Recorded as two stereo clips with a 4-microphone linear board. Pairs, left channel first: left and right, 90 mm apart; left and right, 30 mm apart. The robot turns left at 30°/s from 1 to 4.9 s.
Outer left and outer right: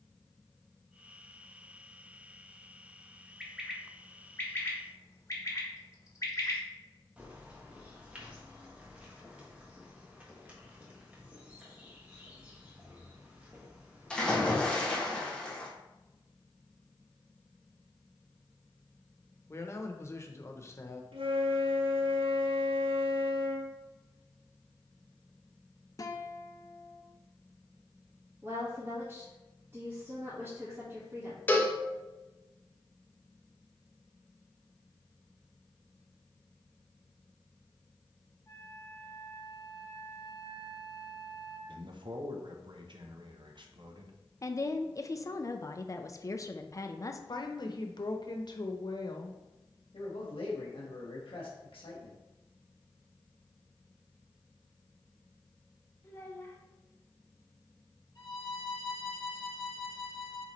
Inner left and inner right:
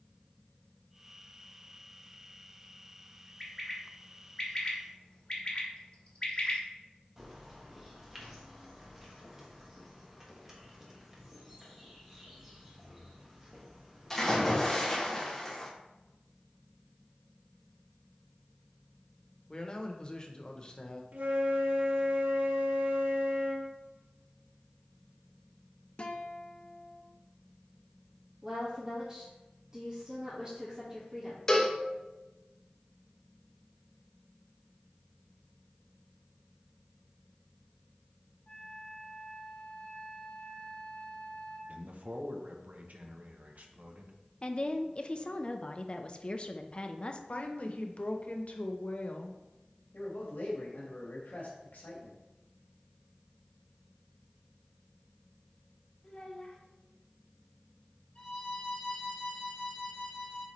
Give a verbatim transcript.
We are now in a position to understand. Well, Savelich, do you still not wish to accept your freedom? And the forward rip ray generator exploded. And then, if he saw nobody that was fiercer than Patty Must... Finally, he broke into a whale. They were both laboring under a repressed excitement. La la.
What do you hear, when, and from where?
3.4 s a bird: 5° right (ahead or behind), 1.3 m; by 6.6 s 35° left (ahead or behind), 1.3 m
7.2 s a bird: 15° right (ahead or behind), 1.5 m
14.1 s a splash: 10° left (ahead or behind), 1.9 m
19.5 s a man speaking: 30° left (ahead or behind), 0.8 m
21.1 s a flute: 80° right, 1.0 m
26.0 s a guitar: 40° left (ahead or behind), 0.6 m
28.4 s a woman speaking: 25° right (ahead or behind), 1.7 m
31.5 s a cowbell: 20° left (ahead or behind), 0.9 m
38.5 s a flute: 40° left (ahead or behind), 2 m
41.7 s a man speaking: 60° right (ahead or behind), 0.9 m
44.4 s a woman speaking: 35° left (ahead or behind), 0.5 m
47.3 s a woman speaking: 50° left (ahead or behind), 0.9 m
49.9 s a man speaking: 75° left (ahead or behind), 1.8 m
56.0 s a child speaking: 25° left (ahead or behind), 1.4 m
58.1 s a violin: 50° left (ahead or behind), 3 m